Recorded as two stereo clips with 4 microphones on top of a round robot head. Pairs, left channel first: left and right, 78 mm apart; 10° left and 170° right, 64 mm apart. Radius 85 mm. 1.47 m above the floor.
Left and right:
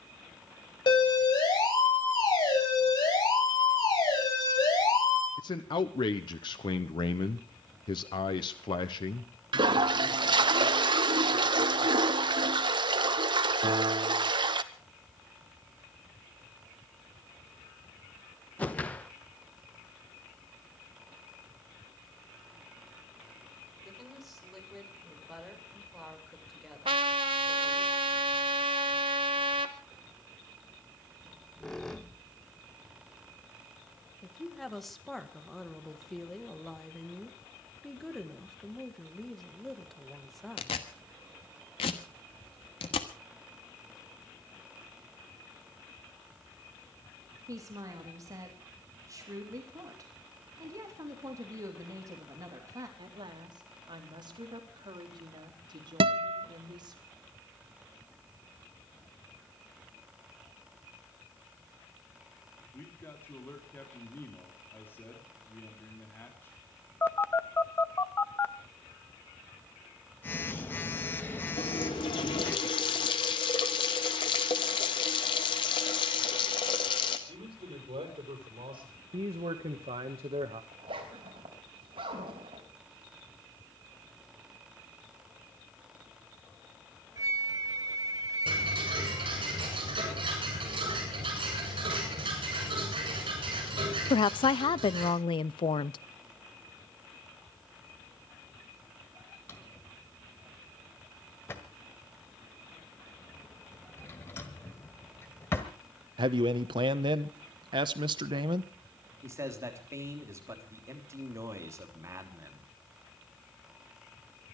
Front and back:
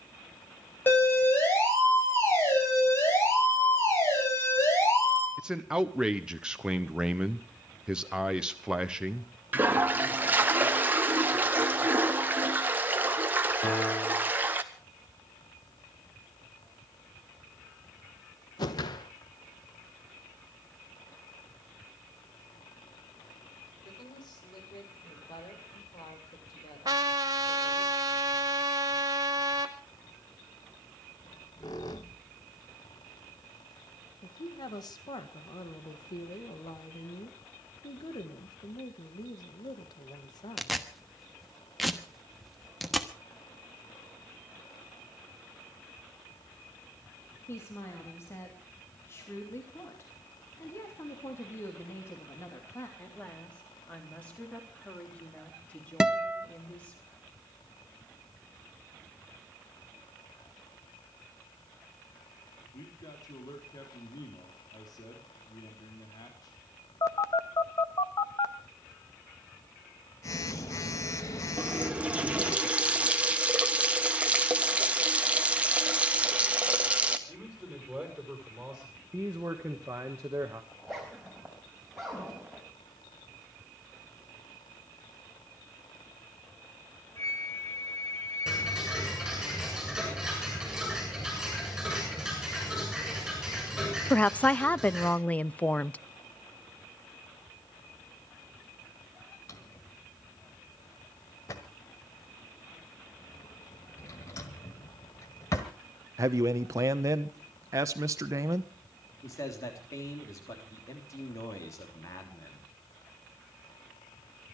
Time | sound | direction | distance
0.9 | a siren | 65° left | 10 m
5.4 | a man speaking | 110° left | 0.9 m
9.5 | a toilet flushing | 110° right | 0.9 m
13.6 | a piano | 60° right | 0.7 m
18.6 | a whoosh | 15° left | 1.1 m
23.9 | a woman speaking | 5° right | 5.5 m
26.9 | a trumpet | 120° right | 0.8 m
31.2 | a squeak | 5° left | 0.7 m
34.2 | a woman speaking | straight ahead | 1.9 m
40.6 | tearing paper | 100° left | 1.3 m
47.5 | a woman speaking | 45° right | 3.5 m
53.0 | a woman speaking | 65° right | 3.5 m
56.0 | a guitar | 90° right | 0.9 m
62.7 | a man speaking | 25° left | 3.5 m
67.0 | a phone buzzing | 30° left | 0.9 m
71.6 | a running tap | 120° left | 1.4 m
77.3 | a man speaking | 85° right | 5.5 m
79.1 | a man speaking | 105° right | 1.4 m
80.7 | a zipper | 80° right | 4.5 m
87.2 | a flute | 60° right | 0.9 m
88.5 | ticking | 90° right | 8.5 m
94.1 | a woman speaking | 80° left | 0.5 m
99.5 | a drawer | 35° left | 1.6 m
106.2 | a man speaking | 125° right | 1.0 m
109.2 | a man speaking | 35° right | 3.5 m